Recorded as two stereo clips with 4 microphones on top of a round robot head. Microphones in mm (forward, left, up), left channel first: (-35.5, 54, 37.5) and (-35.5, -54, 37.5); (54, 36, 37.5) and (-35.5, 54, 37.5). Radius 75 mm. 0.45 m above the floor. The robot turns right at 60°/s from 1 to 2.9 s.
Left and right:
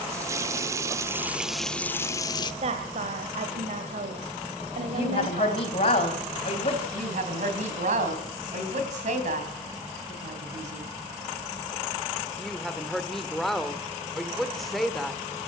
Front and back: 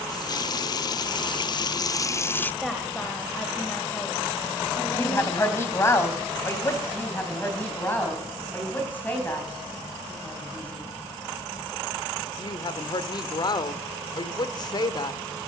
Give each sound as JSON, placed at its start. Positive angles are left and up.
{"t": 0.1, "sound": "a running tap", "azimuth_deg": -35, "distance_m": 0.7}
{"t": 2.6, "sound": "a woman speaking", "azimuth_deg": -105, "distance_m": 1.9}
{"t": 4.9, "sound": "a woman speaking", "azimuth_deg": 45, "distance_m": 3.5}
{"t": 6.9, "sound": "a woman speaking", "azimuth_deg": -90, "distance_m": 3.5}
{"t": 12.4, "sound": "a woman speaking", "azimuth_deg": 0, "distance_m": 1.3}